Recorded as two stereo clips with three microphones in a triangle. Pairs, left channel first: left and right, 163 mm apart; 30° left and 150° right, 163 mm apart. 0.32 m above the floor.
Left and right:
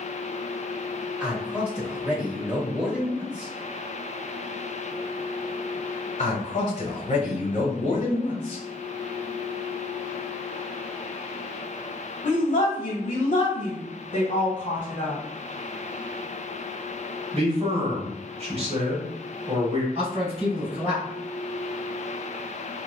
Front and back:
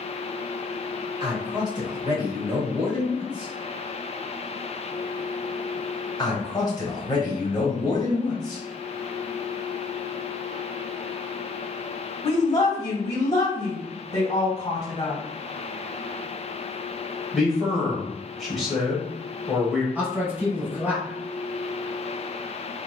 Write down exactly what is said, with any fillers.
I've crossed it already, you know, more than once. I've crossed it already, you know, more than once. We love you, we love you, they all caught it up. Be firm, she said, or we... Austrians people of collapsed.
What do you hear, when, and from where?
1.2 s a man speaking: 160° right, 1.4 m
6.2 s a man speaking: 85° left, 1.3 m
12.2 s a woman speaking: 85° left, 1.4 m
17.3 s a man speaking: 60° right, 1.3 m
19.9 s a man speaking: 75° right, 1.7 m